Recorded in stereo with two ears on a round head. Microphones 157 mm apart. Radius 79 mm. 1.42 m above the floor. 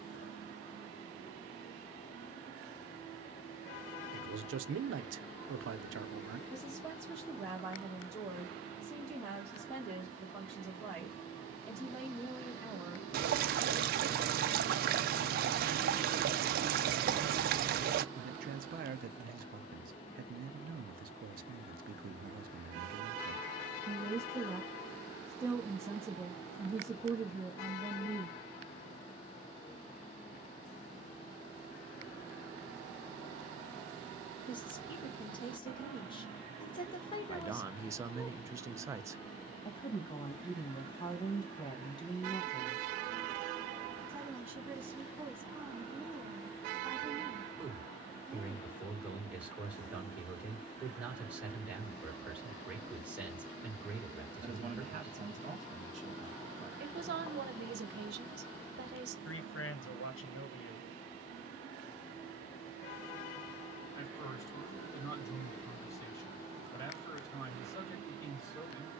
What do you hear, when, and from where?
4.1 s a man speaking: 80° right, 0.7 m
6.5 s a woman speaking: 5° left (ahead or behind), 1.5 m
13.1 s dripping: 55° right (ahead or behind), 0.6 m
18.1 s a man speaking: 50° right (ahead or behind), 0.6 m
23.9 s a woman speaking: 15° right (ahead or behind), 1.0 m
34.5 s a woman speaking: 30° left (ahead or behind), 1.6 m
37.3 s a man speaking: 20° right (ahead or behind), 0.6 m
39.6 s a woman speaking: 25° left (ahead or behind), 1.4 m
44.1 s a woman speaking: 10° right (ahead or behind), 2.0 m
47.6 s a man speaking: 5° right (ahead or behind), 2 m
54.4 s a man speaking: 45° right (ahead or behind), 1.9 m
56.8 s a woman speaking: 60° right (ahead or behind), 1.1 m
59.2 s a man speaking: 85° left, 1.0 m
63.9 s a man speaking: 20° left (ahead or behind), 2.5 m